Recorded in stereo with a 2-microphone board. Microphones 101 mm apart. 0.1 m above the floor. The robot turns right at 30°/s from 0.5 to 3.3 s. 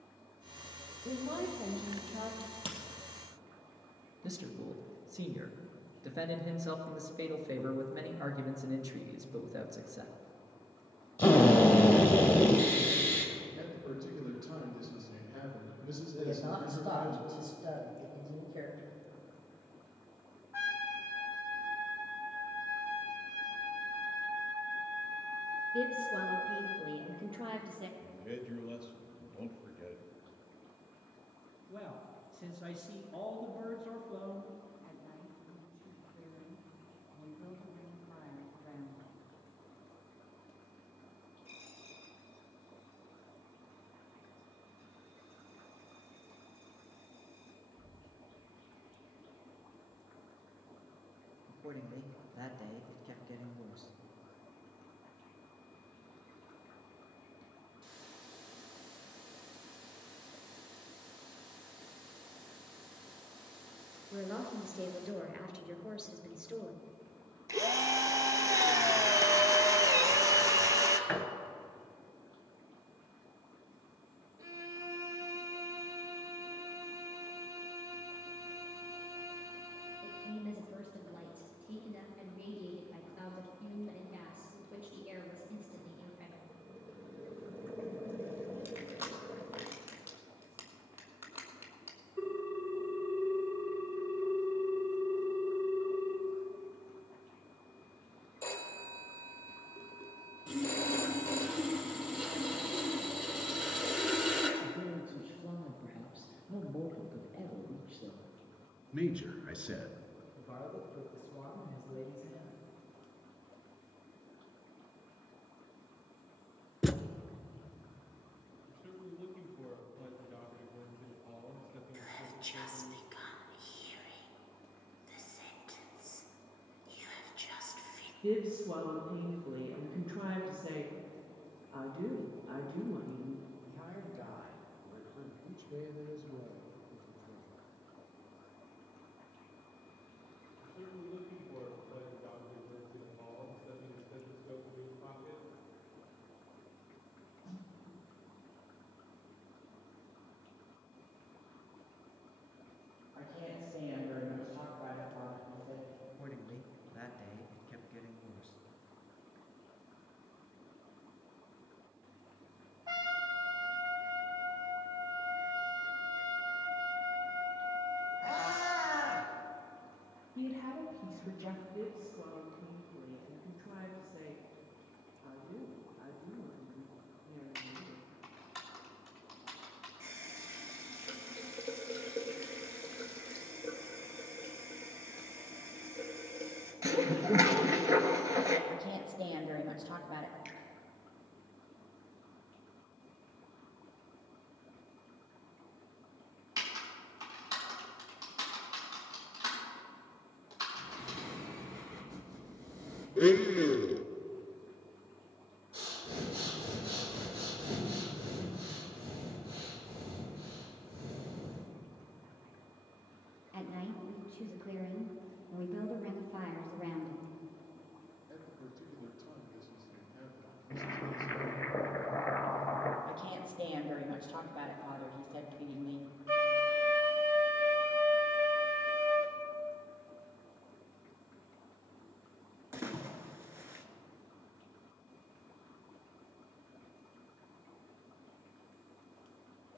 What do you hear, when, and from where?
1.1 s a woman speaking: 145° right, 3 m; by 2.3 s 105° right, 3 m
2.4 s a crack: 60° right (ahead or behind), 2 m; by 2.8 s 65° right (ahead or behind), 2 m
4.2 s a man speaking: 35° right (ahead or behind), 1.6 m
11.2 s a drill: 20° left (ahead or behind), 2.5 m
13.6 s a man speaking: 40° right (ahead or behind), 4.5 m
16.2 s a man speaking: 45° right (ahead or behind), 4 m
20.5 s a trumpet: 25° right (ahead or behind), 4.5 m
25.7 s a woman speaking: 60° right (ahead or behind), 2 m
28.0 s a man speaking: 10° right (ahead or behind), 1.8 m
31.7 s a man speaking: 5° right (ahead or behind), 1.4 m
34.8 s a woman speaking: 10° left (ahead or behind), 5 m
41.5 s a dropped coin: 25° right (ahead or behind), 2.5 m
47.8 s a bird: 75° right (ahead or behind), 2.5 m
51.5 s a man speaking: 40° right (ahead or behind), 1.4 m
57.8 s a hiss: 60° right (ahead or behind), 3.5 m
64.1 s a woman speaking: 10° right (ahead or behind), 1.6 m
67.5 s a drill: 35° right (ahead or behind), 0.9 m
71.1 s a door slam: 10° left (ahead or behind), 1.4 m
74.4 s a violin: 35° right (ahead or behind), 0.8 m
80.0 s a woman speaking: 15° right (ahead or behind), 2 m
86.5 s boiling: 20° right (ahead or behind), 2.5 m
88.7 s crushing: 25° right (ahead or behind), 1.4 m
92.2 s a ringtone: 25° right (ahead or behind), 1.8 m
98.4 s a phone ringing: 25° left (ahead or behind), 1.6 m
100.5 s sawing: 10° right (ahead or behind), 3 m
104.6 s a man speaking: 15° right (ahead or behind), 1.4 m
108.9 s a man speaking: 10° right (ahead or behind), 1.1 m
110.3 s a man speaking: 20° left (ahead or behind), 5 m
116.8 s a thud: centre (ahead or behind), 0.5 m
118.7 s a man speaking: 10° right (ahead or behind), 2.5 m
121.9 s whispering: 10° left (ahead or behind), 1.2 m
128.2 s a woman speaking: 55° right (ahead or behind), 1.8 m
133.7 s a man speaking: 35° right (ahead or behind), 3.5 m
135.4 s a man speaking: 45° right (ahead or behind), 2.5 m
140.6 s a man speaking: 10° left (ahead or behind), 4 m
147.4 s a snare drum: centre (ahead or behind), 3 m
153.2 s a woman speaking: 75° right (ahead or behind), 5.5 m
156.0 s a man speaking: 10° left (ahead or behind), 1.4 m
162.9 s a trumpet: 45° right (ahead or behind), 1.2 m
168.2 s a cat meowing: 25° left (ahead or behind), 3 m
170.3 s a woman speaking: 35° right (ahead or behind), 3 m
171.7 s a woman speaking: 55° right (ahead or behind), 1.8 m
177.6 s typing on a keyboard: centre (ahead or behind), 3 m
180.0 s a running tap: 25° right (ahead or behind), 1.6 m
186.8 s dishes clattering: 35° right (ahead or behind), 1.0 m
188.7 s a woman speaking: 50° right (ahead or behind), 1.9 m
190.4 s a finger snap: 10° right (ahead or behind), 2.5 m
196.6 s typing on a keyboard: 35° right (ahead or behind), 4 m
200.7 s breathing: 40° right (ahead or behind), 2.5 m
203.2 s a blender: 15° left (ahead or behind), 0.6 m
205.7 s breathing: 75° right (ahead or behind), 5.5 m
213.5 s a woman speaking: 25° right (ahead or behind), 2.5 m
218.3 s a man speaking: 45° right (ahead or behind), 2.5 m
220.7 s boiling: 25° left (ahead or behind), 1.5 m
223.1 s a woman speaking: 55° right (ahead or behind), 2.5 m
226.3 s a flute: 25° right (ahead or behind), 2 m
232.7 s a splash: 25° right (ahead or behind), 1.4 m